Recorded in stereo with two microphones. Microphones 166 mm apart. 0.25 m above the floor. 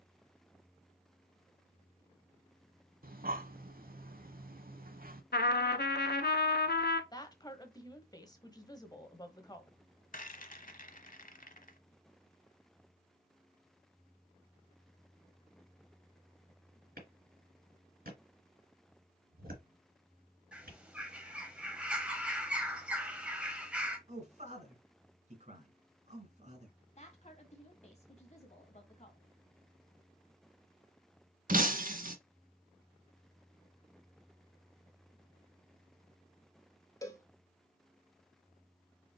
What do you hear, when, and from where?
3.0 s breathing: 65° right (ahead or behind), 0.7 m
5.3 s a trumpet: 80° left, 0.6 m
7.1 s a woman speaking: 25° left (ahead or behind), 0.9 m
10.1 s a rattle: 55° left (ahead or behind), 0.8 m
17.0 s a clap: 65° right (ahead or behind), 2.5 m
20.5 s a bird: 5° right (ahead or behind), 1.2 m
24.1 s a man speaking: 45° right (ahead or behind), 2.5 m
27.0 s a woman speaking: 40° left (ahead or behind), 1.5 m
31.5 s breaking glass: 55° right (ahead or behind), 0.8 m
37.0 s a cowbell: 20° left (ahead or behind), 1.1 m